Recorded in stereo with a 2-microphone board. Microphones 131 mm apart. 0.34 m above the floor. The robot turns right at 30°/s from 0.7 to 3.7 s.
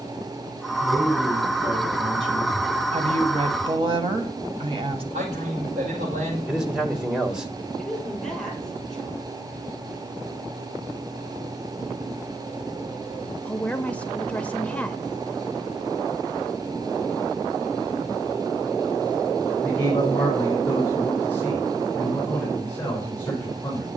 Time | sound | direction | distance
0.8 | a man speaking | 175° right | 6.5 m
2.9 | a woman speaking | 60° right (ahead or behind) | 1.8 m
5.1 | a man speaking | 70° right (ahead or behind) | 9 m
6.5 | a man speaking | 5° right (ahead or behind) | 1.3 m
7.8 | a woman speaking | 5° left (ahead or behind) | 7.5 m
13.4 | a woman speaking | 10° left (ahead or behind) | 0.9 m
19.6 | a man speaking | 15° left (ahead or behind) | 5.5 m